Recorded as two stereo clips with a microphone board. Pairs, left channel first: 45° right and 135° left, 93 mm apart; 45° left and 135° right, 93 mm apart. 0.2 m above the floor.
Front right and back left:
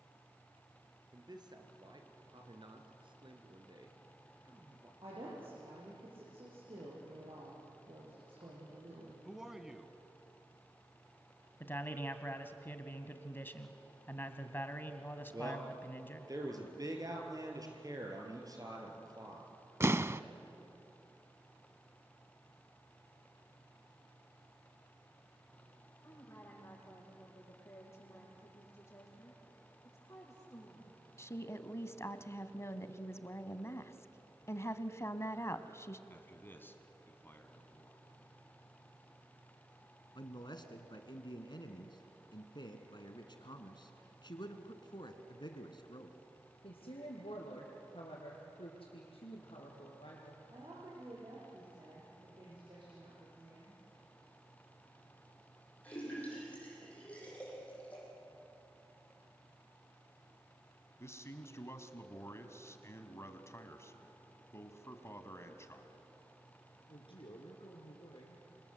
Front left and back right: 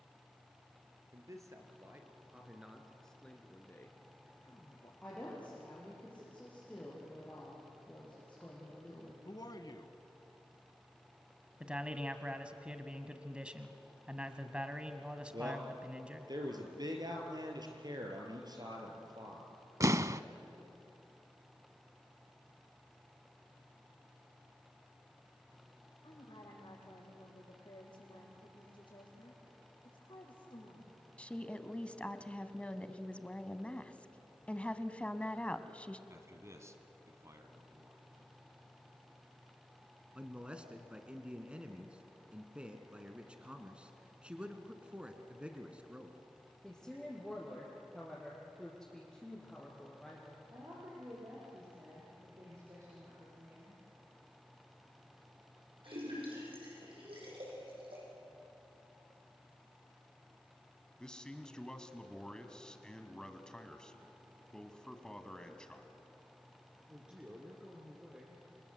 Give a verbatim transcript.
This sounds right, Avenant exclaimed one day. I don't see how you could sit so still for a while, Jones exclaimed a little. Who are you? The dilating apparatus appeared to be in good condition, and neither the battery nor the spiral well, had been injured. There was a big outlandish parrot on each side of the clock. I'm glad I'm not going over the bird too well for future judgment. It's hard to see. She at least ought to have known that he was wearing a mask. And having found that out, she... After this, we fired no more. Unmolested by Indian enemies, and fed by a rich commerce, she would have put forth a vigorous growth. The Syrian warlord, however, proved to be too powerful a rival. I offered you a death, he said, the king's stretching out his hand. This seems to us laborious and rather tiresome, both for father and child.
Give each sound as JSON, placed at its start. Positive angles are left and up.
{"t": 1.1, "sound": "a man speaking", "azimuth_deg": 175, "distance_m": 3.5}
{"t": 5.0, "sound": "a woman speaking", "azimuth_deg": 120, "distance_m": 5.5}
{"t": 9.2, "sound": "a man speaking", "azimuth_deg": 55, "distance_m": 1.5}
{"t": 11.6, "sound": "a man speaking", "azimuth_deg": -75, "distance_m": 1.1}
{"t": 15.3, "sound": "a man speaking", "azimuth_deg": -175, "distance_m": 4.0}
{"t": 19.8, "sound": "an explosion", "azimuth_deg": -175, "distance_m": 0.6}
{"t": 26.0, "sound": "a woman speaking", "azimuth_deg": 15, "distance_m": 8.0}
{"t": 31.2, "sound": "a woman speaking", "azimuth_deg": -20, "distance_m": 1.1}
{"t": 36.1, "sound": "a man speaking", "azimuth_deg": -100, "distance_m": 1.9}
{"t": 40.1, "sound": "a man speaking", "azimuth_deg": -60, "distance_m": 1.9}
{"t": 46.6, "sound": "a woman speaking", "azimuth_deg": -40, "distance_m": 4.5}
{"t": 50.5, "sound": "a woman speaking", "azimuth_deg": 165, "distance_m": 6.5}
{"t": 55.8, "sound": "a splash", "azimuth_deg": -120, "distance_m": 9.0}
{"t": 61.0, "sound": "a man speaking", "azimuth_deg": -30, "distance_m": 1.7}
{"t": 66.9, "sound": "a man speaking", "azimuth_deg": -55, "distance_m": 3.0}